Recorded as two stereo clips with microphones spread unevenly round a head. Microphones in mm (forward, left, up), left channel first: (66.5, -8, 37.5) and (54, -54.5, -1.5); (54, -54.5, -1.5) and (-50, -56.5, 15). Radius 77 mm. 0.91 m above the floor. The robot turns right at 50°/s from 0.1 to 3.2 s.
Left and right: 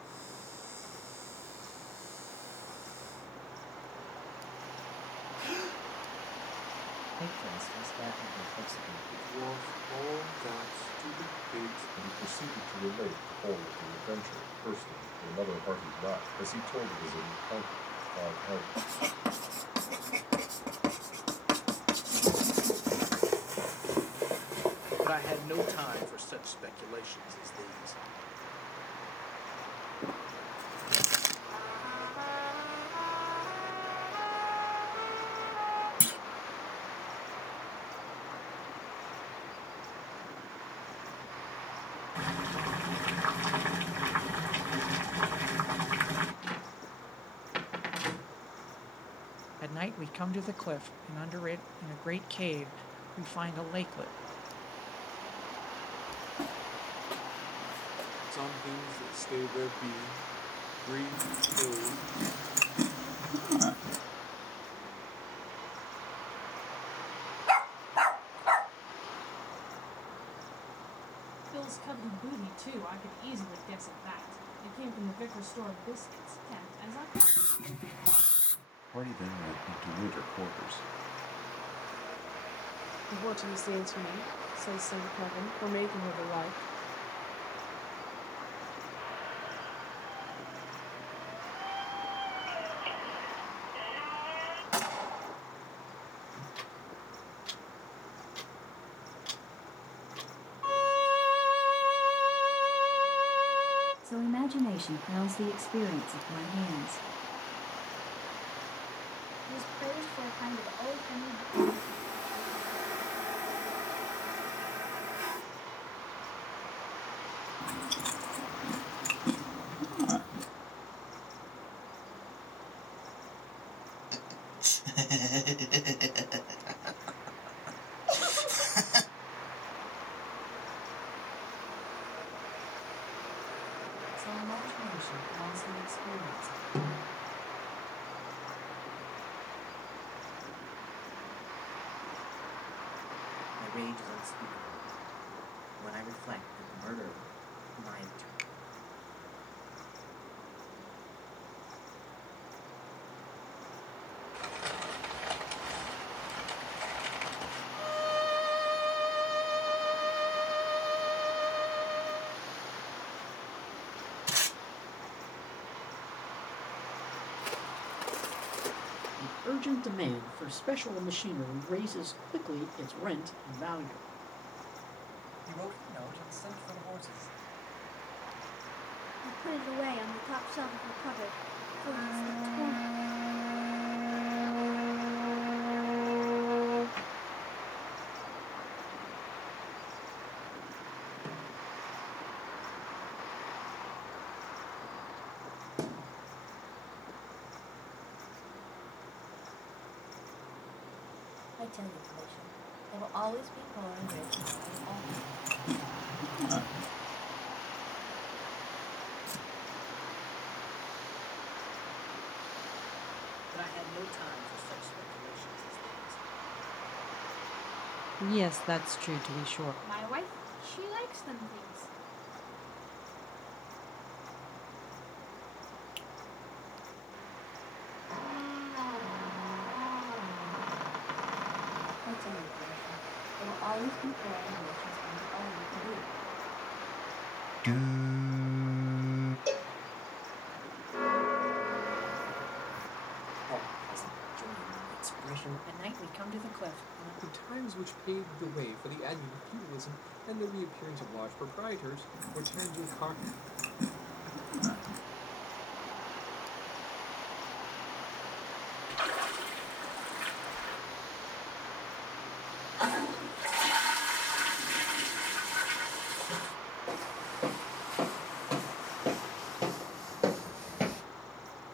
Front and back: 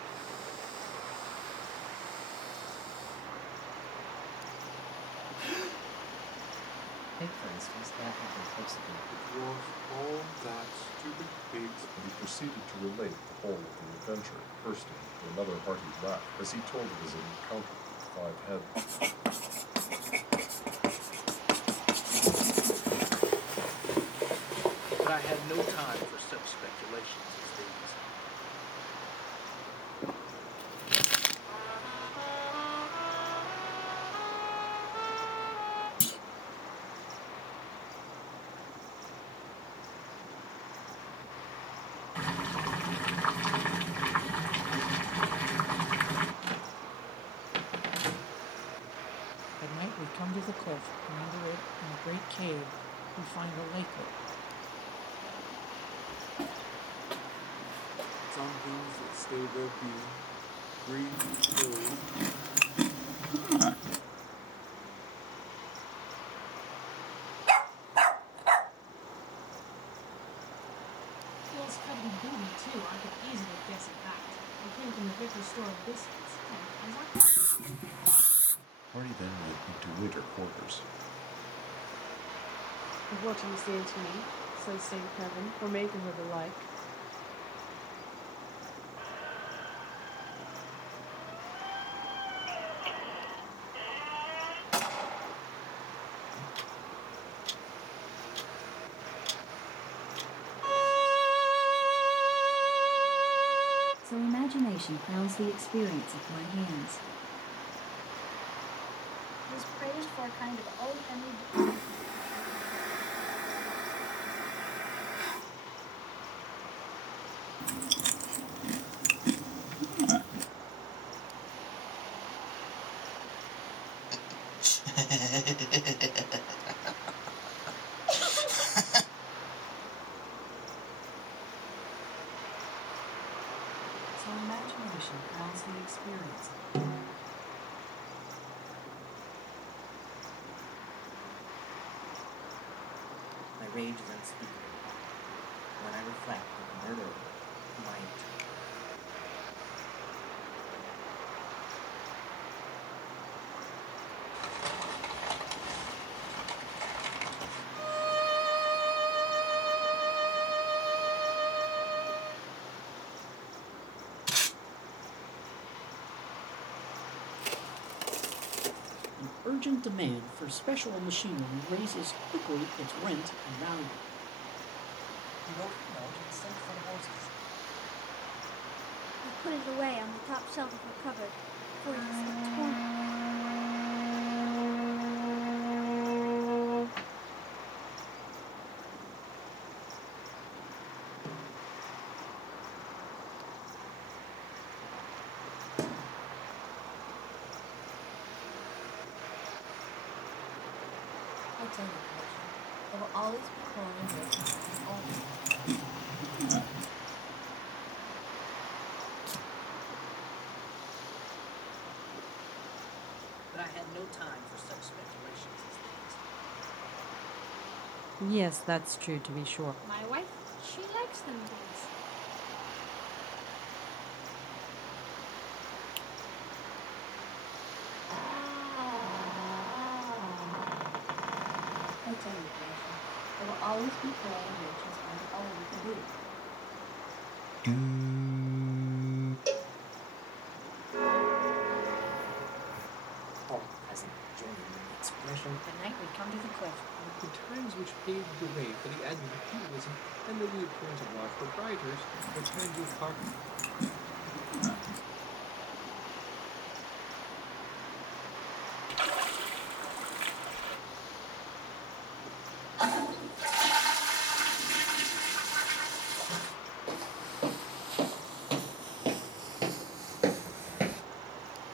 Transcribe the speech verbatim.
Hey friends, was back at the house again. It was all that stupid pig. And he proceeded to relate the whole of the adventure, bursting into another hearty laugh as he told of his encounter with five heads. But I had no time for such speculations as these. At night we come to the cliff, and under it, in a great cave, we find a lakelet. Some things that stay there be green food. Phil's covered in booty too. I could easily guess at that. It came from the vicar's store of biscuits. And as I Party then went into winter quarters. What are you saying to me? Says Saint Kevin, or making her the like. So imagination crowns the experience of my hands. It was praised for a kind of old-penny. So imagination crowns the experience. My rage is unspeakable when I reflect that the murderer whom I have turned. Urgent demand for special machinery raises quickly its rent and value. He wrote a note and sent for the horses. He put it away on the top shelf of the cupboard, full of the torn. I tell you, Commissioner, there will always be corn and bread and all. But I had no time for such speculations as these. Yes, that's true, to be sure. My wife, she likes them things. There will always be collaborations on all we can do. Do. Oh, pleasant, genuine expression. At night we come to the cliff. The times which paved the way for the advent of feudalism and the reappearance of large proprietors were times of caution.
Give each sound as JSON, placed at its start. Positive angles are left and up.
{"t": 5.4, "sound": "a gasp", "azimuth_deg": -100, "distance_m": 4.5}
{"t": 7.2, "sound": "a man speaking", "azimuth_deg": -85, "distance_m": 4.5}
{"t": 9.1, "sound": "a man speaking", "azimuth_deg": -80, "distance_m": 2.5}
{"t": 12.0, "sound": "a man speaking", "azimuth_deg": -90, "distance_m": 4.5}
{"t": 18.8, "sound": "writing", "azimuth_deg": -110, "distance_m": 4.0}
{"t": 22.3, "sound": "running footsteps", "azimuth_deg": -65, "distance_m": 1.8}
{"t": 25.0, "sound": "a man speaking", "azimuth_deg": -75, "distance_m": 1.9}
{"t": 30.0, "sound": "crumpling", "azimuth_deg": -80, "distance_m": 0.7}
{"t": 31.5, "sound": "a trumpet", "azimuth_deg": -75, "distance_m": 5.0}
{"t": 36.0, "sound": "a clunk", "azimuth_deg": -40, "distance_m": 1.3}
{"t": 42.1, "sound": "boiling", "azimuth_deg": -75, "distance_m": 5.0}
{"t": 46.4, "sound": "a cupboard door", "azimuth_deg": -145, "distance_m": 1.3}
{"t": 49.6, "sound": "a man speaking", "azimuth_deg": -25, "distance_m": 0.7}
{"t": 56.1, "sound": "footsteps", "azimuth_deg": -100, "distance_m": 6.0}
{"t": 58.3, "sound": "a man speaking", "azimuth_deg": -45, "distance_m": 1.2}
{"t": 61.1, "sound": "chewing", "azimuth_deg": -100, "distance_m": 1.0}
{"t": 67.5, "sound": "a dog barking", "azimuth_deg": -170, "distance_m": 1.5}
{"t": 71.5, "sound": "a woman speaking", "azimuth_deg": -115, "distance_m": 4.5}
{"t": 77.2, "sound": "a scream", "azimuth_deg": -115, "distance_m": 0.7}
{"t": 78.9, "sound": "a man speaking", "azimuth_deg": 160, "distance_m": 1.2}
{"t": 83.1, "sound": "a woman speaking", "azimuth_deg": 65, "distance_m": 0.8}
{"t": 89.0, "sound": "a squeak", "azimuth_deg": -110, "distance_m": 4.0}
{"t": 94.7, "sound": "a gunshot", "azimuth_deg": -85, "distance_m": 5.5}
{"t": 96.3, "sound": "ticking", "azimuth_deg": -160, "distance_m": 1.7}
{"t": 100.6, "sound": "a violin", "azimuth_deg": -90, "distance_m": 1.0}
{"t": 104.0, "sound": "a woman speaking", "azimuth_deg": -75, "distance_m": 1.3}
{"t": 109.5, "sound": "a woman speaking", "azimuth_deg": -90, "distance_m": 6.0}
{"t": 111.5, "sound": "a toilet flushing", "azimuth_deg": -100, "distance_m": 4.5}
{"t": 117.6, "sound": "chewing", "azimuth_deg": 170, "distance_m": 0.7}
{"t": 124.1, "sound": "laughter", "azimuth_deg": -80, "distance_m": 5.0}
{"t": 128.1, "sound": "a giggle", "azimuth_deg": -90, "distance_m": 2.5}
{"t": 134.2, "sound": "a woman speaking", "azimuth_deg": -105, "distance_m": 6.5}
{"t": 136.8, "sound": "a snare drum", "azimuth_deg": -140, "distance_m": 1.6}
{"t": 143.6, "sound": "a man speaking", "azimuth_deg": -110, "distance_m": 4.0}
{"t": 148.4, "sound": "a finger snap", "azimuth_deg": -10, "distance_m": 0.9}
{"t": 154.3, "sound": "crumpling", "azimuth_deg": -120, "distance_m": 4.0}
{"t": 157.7, "sound": "a violin", "azimuth_deg": -140, "distance_m": 1.8}
{"t": 164.3, "sound": "tape being pulled", "azimuth_deg": -85, "distance_m": 5.0}
{"t": 167.4, "sound": "a crack", "azimuth_deg": -170, "distance_m": 1.4}
{"t": 169.2, "sound": "a man speaking", "azimuth_deg": -155, "distance_m": 1.5}
{"t": 175.5, "sound": "a man speaking", "azimuth_deg": -85, "distance_m": 6.0}
{"t": 179.2, "sound": "a woman speaking", "azimuth_deg": -110, "distance_m": 1.4}
{"t": 181.8, "sound": "a flute", "azimuth_deg": -80, "distance_m": 3.0}
{"t": 187.0, "sound": "a cupboard door", "azimuth_deg": -80, "distance_m": 3.5}
{"t": 191.2, "sound": "a snare drum", "azimuth_deg": -55, "distance_m": 1.5}
{"t": 195.8, "sound": "a thud", "azimuth_deg": -120, "distance_m": 0.7}
{"t": 201.6, "sound": "a woman speaking", "azimuth_deg": -115, "distance_m": 4.5}
{"t": 204.0, "sound": "chewing", "azimuth_deg": 165, "distance_m": 1.4}
{"t": 209.3, "sound": "tearing paper", "azimuth_deg": -85, "distance_m": 5.5}
{"t": 213.5, "sound": "a man speaking", "azimuth_deg": -95, "distance_m": 3.5}
{"t": 218.2, "sound": "a woman speaking", "azimuth_deg": -110, "distance_m": 0.5}
{"t": 219.8, "sound": "a woman speaking", "azimuth_deg": -140, "distance_m": 2.0}
{"t": 226.0, "sound": "a finger snap", "azimuth_deg": -135, "distance_m": 0.8}
{"t": 228.1, "sound": "a squeak", "azimuth_deg": -115, "distance_m": 1.8}
{"t": 232.1, "sound": "a woman speaking", "azimuth_deg": -100, "distance_m": 5.5}
{"t": 237.6, "sound": "singing", "azimuth_deg": 40, "distance_m": 1.2}
{"t": 239.5, "sound": "a cowbell", "azimuth_deg": -125, "distance_m": 2.5}
{"t": 240.9, "sound": "a bell", "azimuth_deg": 180, "distance_m": 1.5}
{"t": 243.5, "sound": "a man speaking", "azimuth_deg": -115, "distance_m": 3.0}
{"t": 245.7, "sound": "a man speaking", "azimuth_deg": -80, "distance_m": 1.8}
{"t": 247.2, "sound": "a man speaking", "azimuth_deg": 85, "distance_m": 1.0}
{"t": 252.1, "sound": "chewing", "azimuth_deg": -65, "distance_m": 3.0}
{"t": 258.9, "sound": "a splash", "azimuth_deg": -145, "distance_m": 2.0}
{"t": 262.8, "sound": "a toilet flushing", "azimuth_deg": -125, "distance_m": 1.9}
{"t": 266.9, "sound": "footsteps", "azimuth_deg": -145, "distance_m": 2.5}